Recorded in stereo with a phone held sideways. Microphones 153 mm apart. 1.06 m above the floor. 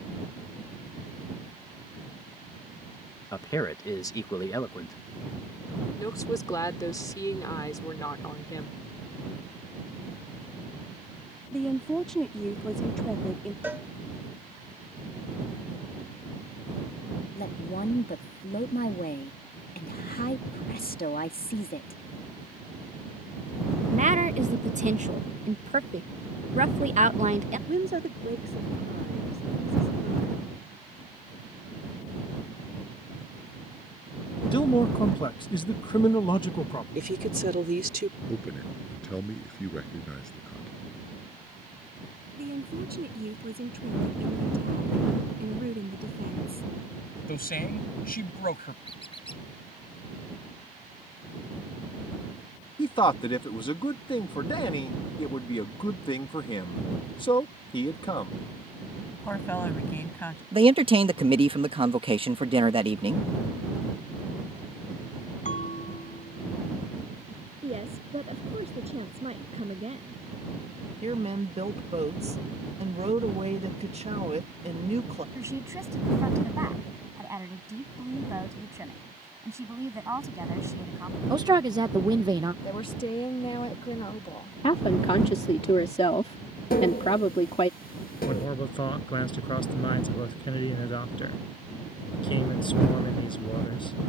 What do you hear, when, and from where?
3.3 s a man speaking: 20° left (ahead or behind)
6.0 s a woman speaking: 25° left (ahead or behind)
11.5 s a woman speaking: 5° left (ahead or behind)
13.6 s a cowbell: 15° right (ahead or behind)
17.4 s a woman speaking: 75° left (ahead or behind)
23.9 s a woman speaking: 55° right (ahead or behind)
27.7 s a woman speaking: 85° right
34.5 s a man speaking: 30° left (ahead or behind)
37.0 s a woman speaking: 75° right (ahead or behind)
38.3 s a man speaking: 5° left (ahead or behind)
42.4 s a woman speaking: 85° right
47.3 s a man speaking: 75° left (ahead or behind)
48.9 s a squeak: 40° left (ahead or behind)
52.8 s a man speaking: 30° left (ahead or behind)
59.1 s a woman speaking: 15° left (ahead or behind)
60.5 s a man speaking: 35° right (ahead or behind)
65.5 s a bell: 55° left (ahead or behind)
67.6 s a woman speaking: 45° right (ahead or behind)
71.0 s a woman speaking: 45° right (ahead or behind)
75.3 s a woman speaking: 20° right (ahead or behind)
81.3 s a man speaking: 25° right (ahead or behind)
82.6 s a woman speaking: 35° left (ahead or behind)
84.6 s a woman speaking: 40° left (ahead or behind)
86.7 s tapping: 75° left (ahead or behind)
88.2 s a man speaking: 30° left (ahead or behind)